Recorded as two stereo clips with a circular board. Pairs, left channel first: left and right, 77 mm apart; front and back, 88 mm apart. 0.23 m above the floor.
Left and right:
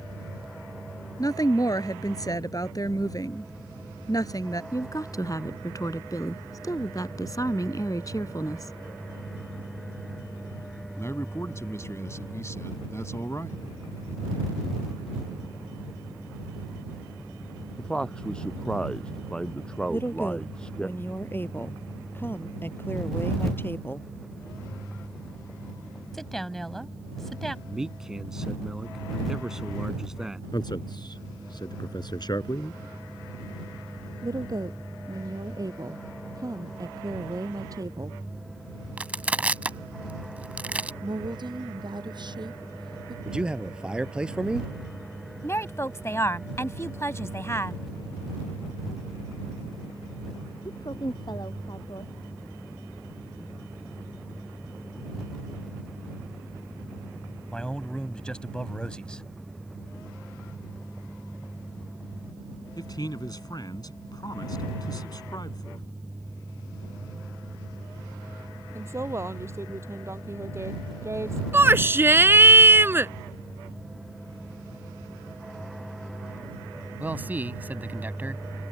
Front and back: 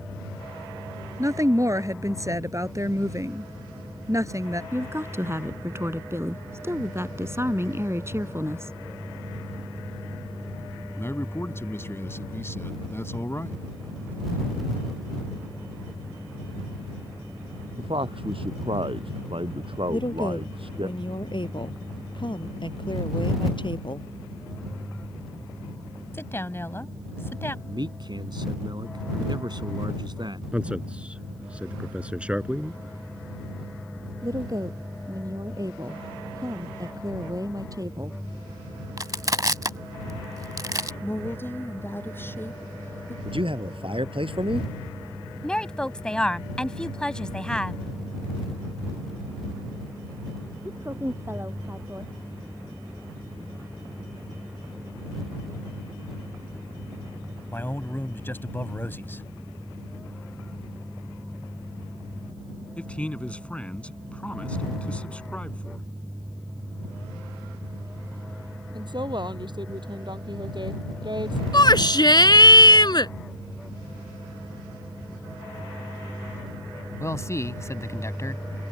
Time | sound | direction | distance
1.2 | a woman speaking | 125° left | ?
4.7 | a woman speaking | 125° left | ?
10.9 | a man speaking | 50° left | ?
17.8 | a man speaking | 170° left | ?
19.9 | a woman speaking | 25° left | ?
26.1 | a woman speaking | 5° left | ?
27.6 | a man speaking | 170° right | ?
30.5 | a man speaking | 105° left | ?
34.2 | a woman speaking | 130° right | ?
39.0 | crushing | 155° right | ?
41.0 | a woman speaking | 65° right | ?
43.2 | a man speaking | 170° right | ?
45.4 | a woman speaking | 75° left | ?
50.6 | a woman speaking | 115° left | ?
57.5 | a man speaking | 25° left | ?
62.8 | a man speaking | 75° left | ?
68.7 | a woman speaking | 145° right | ?
71.5 | a shout | 30° right | ?
77.0 | a man speaking | 35° right | ?